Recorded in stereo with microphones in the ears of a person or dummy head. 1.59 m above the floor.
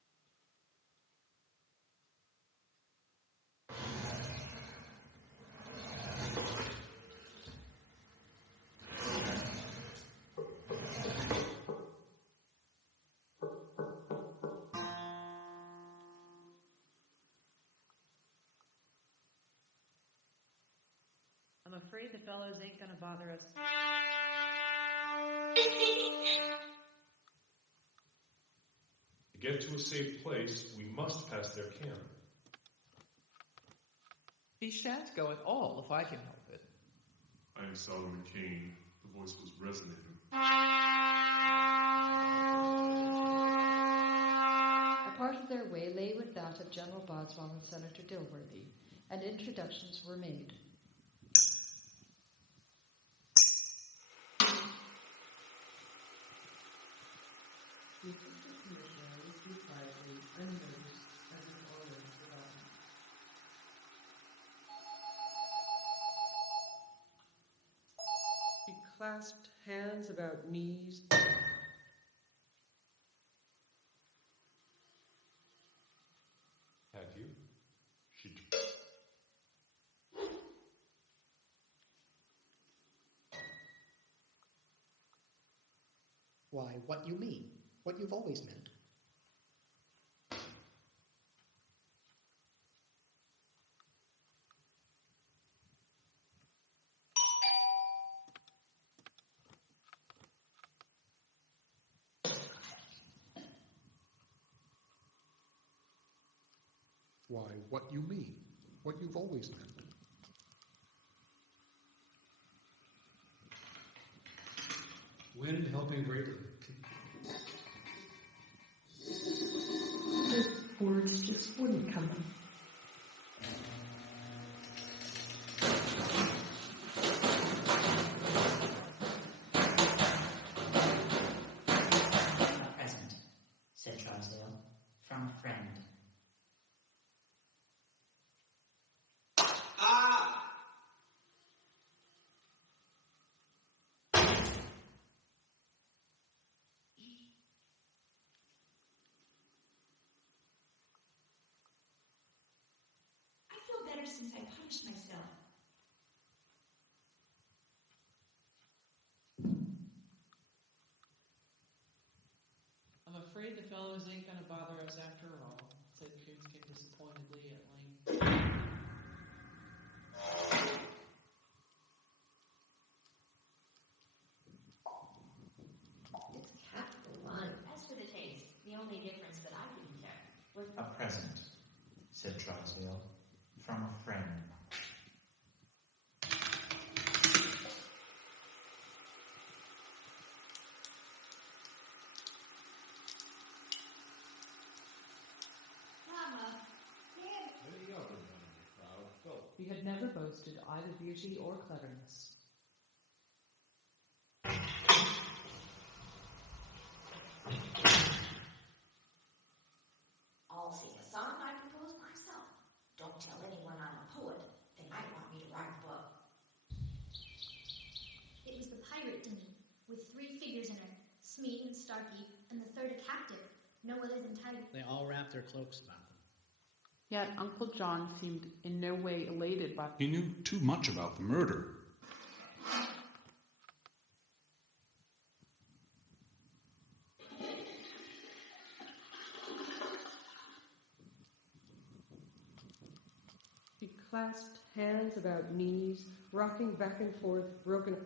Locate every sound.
3.7 s a drawer: 10° right (ahead or behind), 1.0 m
10.4 s knocking: 45° left (ahead or behind), 1.1 m
14.7 s a guitar: 15° right (ahead or behind), 3 m
21.6 s a woman speaking: 10° right (ahead or behind), 0.9 m
23.6 s a trumpet: 40° left (ahead or behind), 1.7 m
25.6 s a giggle: 40° right (ahead or behind), 1.8 m
29.3 s a man speaking: 5° left (ahead or behind), 2 m
34.6 s a woman speaking: 45° left (ahead or behind), 0.6 m
37.5 s a man speaking: 75° right (ahead or behind), 1.8 m
40.3 s a trumpet: 45° right (ahead or behind), 4 m
45.0 s a woman speaking: 10° left (ahead or behind), 0.7 m
51.4 s hammering: 50° left (ahead or behind), 0.8 m
54.4 s a snare drum: 55° left (ahead or behind), 1.4 m
58.0 s a woman speaking: 55° left (ahead or behind), 1.4 m
64.7 s a phone ringing: centre (ahead or behind), 4.5 m
68.7 s a woman speaking: centre (ahead or behind), 0.9 m
71.1 s a piano: 75° right (ahead or behind), 1.3 m
76.9 s a man speaking: 5° left (ahead or behind), 1.2 m
78.5 s a cowbell: 45° left (ahead or behind), 0.7 m
80.1 s a whoosh: 25° left (ahead or behind), 1.9 m
83.3 s a piano: 40° right (ahead or behind), 4 m
86.5 s a man speaking: 45° right (ahead or behind), 0.7 m
90.3 s a drawer: centre (ahead or behind), 1.4 m
97.2 s a doorbell: 80° left, 3.5 m
102.2 s a splash: 30° left (ahead or behind), 1.9 m
107.3 s a man speaking: 55° right (ahead or behind), 0.5 m
113.5 s typing on a keyboard: 30° right (ahead or behind), 1.0 m
115.3 s a man speaking: 25° right (ahead or behind), 1.6 m
116.8 s dishes clattering: 20° left (ahead or behind), 0.5 m
120.2 s a woman speaking: 10° right (ahead or behind), 1.8 m
123.4 s a squeak: 40° left (ahead or behind), 0.6 m
125.6 s a rattle: 30° right (ahead or behind), 0.9 m
132.6 s a man speaking: 45° left (ahead or behind), 3 m
139.4 s a scream: 45° right (ahead or behind), 4 m
144.1 s a door slam: 5° right (ahead or behind), 3 m
147.0 s whispering: 40° left (ahead or behind), 0.5 m
153.5 s a woman speaking: 60° left (ahead or behind), 3 m
159.4 s a thud: 45° left (ahead or behind), 1.7 m
163.1 s a woman speaking: 30° right (ahead or behind), 1.6 m
168.1 s breaking glass: 65° left (ahead or behind), 4.5 m
174.8 s a pop: 55° left (ahead or behind), 3.5 m
176.3 s a woman speaking: 50° right (ahead or behind), 4.5 m
177.7 s a woman speaking: 35° left (ahead or behind), 2.5 m
180.8 s a man speaking: 20° left (ahead or behind), 2 m
184.5 s a crack: 5° left (ahead or behind), 2.5 m
186.2 s typing on a keyboard: 55° right (ahead or behind), 0.6 m
187.7 s a snare drum: 15° left (ahead or behind), 1.4 m
190.5 s crushing: 25° left (ahead or behind), 0.6 m
196.1 s a woman speaking: 70° right (ahead or behind), 1.1 m
197.6 s a man speaking: 35° left (ahead or behind), 1.3 m
199.6 s a woman speaking: 45° left (ahead or behind), 0.6 m
204.4 s a door slam: 10° left (ahead or behind), 3 m
210.5 s a woman speaking: 5° left (ahead or behind), 4.5 m
216.7 s a bird: 5° left (ahead or behind), 0.8 m
218.4 s a woman speaking: 75° right (ahead or behind), 1.5 m
224.7 s a man speaking: 55° left (ahead or behind), 0.7 m
227.1 s a woman speaking: 15° left (ahead or behind), 0.7 m
230.0 s a man speaking: 5° right (ahead or behind), 0.5 m
232.0 s sawing: 70° right (ahead or behind), 1.8 m
237.2 s a toilet flushing: 30° left (ahead or behind), 1.0 m
243.8 s a woman speaking: 65° left (ahead or behind), 0.5 m